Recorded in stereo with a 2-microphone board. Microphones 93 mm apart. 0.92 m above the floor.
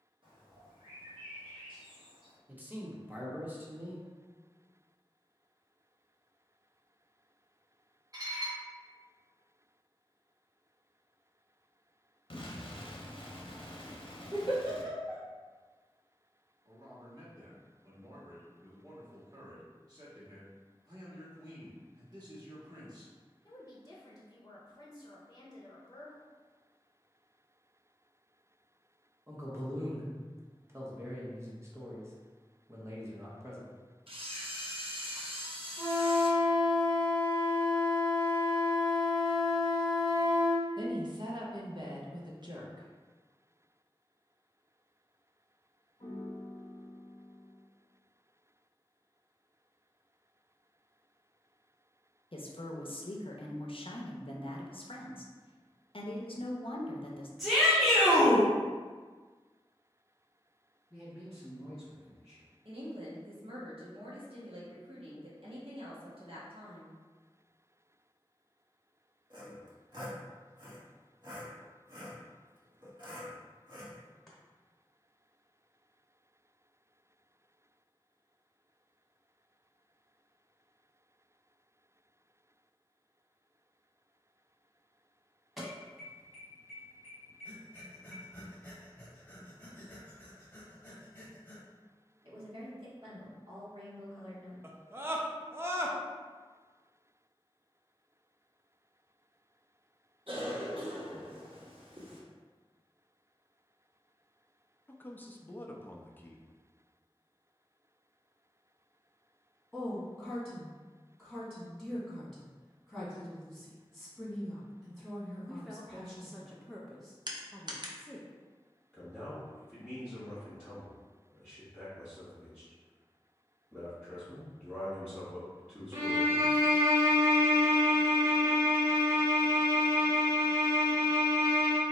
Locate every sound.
0.2 s a bird: 55° right (ahead or behind), 1.4 m
2.5 s a man speaking: 20° right (ahead or behind), 0.9 m
8.1 s dishes clattering: 40° right (ahead or behind), 1.1 m
12.3 s an explosion: 60° left (ahead or behind), 0.7 m
14.3 s a giggle: 55° right (ahead or behind), 1.6 m
16.6 s a man speaking: 40° right (ahead or behind), 1.4 m
23.4 s a woman speaking: 40° left (ahead or behind), 0.8 m
29.3 s a man speaking: 25° right (ahead or behind), 1.0 m
34.1 s a camera shutter: 65° right (ahead or behind), 0.7 m
35.8 s a flute: 45° right (ahead or behind), 1.0 m
40.8 s a woman speaking: 45° right (ahead or behind), 0.8 m
46.0 s a piano: 45° left (ahead or behind), 0.9 m
52.3 s a woman speaking: 65° left (ahead or behind), 0.7 m
57.4 s a shout: centre (ahead or behind), 1.0 m
60.9 s a man speaking: centre (ahead or behind), 1.6 m
62.6 s a woman speaking: 70° right (ahead or behind), 1.1 m
69.3 s sawing: 45° right (ahead or behind), 1.1 m
74.3 s chopping: 5° left (ahead or behind), 1.1 m
85.6 s an alarm: centre (ahead or behind), 1.3 m
87.5 s breathing: 20° left (ahead or behind), 1.0 m
92.2 s a woman speaking: 70° right (ahead or behind), 1.8 m
94.6 s a scream: 25° right (ahead or behind), 0.5 m
100.3 s a cough: 60° right (ahead or behind), 1.4 m
104.9 s a man speaking: 20° left (ahead or behind), 0.5 m
109.7 s a woman speaking: 5° left (ahead or behind), 1.7 m
115.5 s a woman speaking: centre (ahead or behind), 0.5 m
117.3 s crushing: 45° right (ahead or behind), 0.6 m
118.9 s a man speaking: centre (ahead or behind), 1.6 m
125.9 s a violin: 25° right (ahead or behind), 0.7 m